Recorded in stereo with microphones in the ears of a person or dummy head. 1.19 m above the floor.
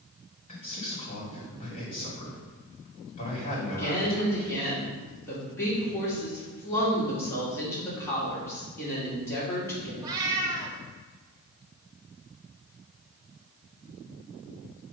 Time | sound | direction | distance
0.5 | a man speaking | 30° left (ahead or behind) | 2.5 m
3.5 | a woman speaking | 10° left (ahead or behind) | 2.5 m
10.0 | a cat meowing | 25° right (ahead or behind) | 0.9 m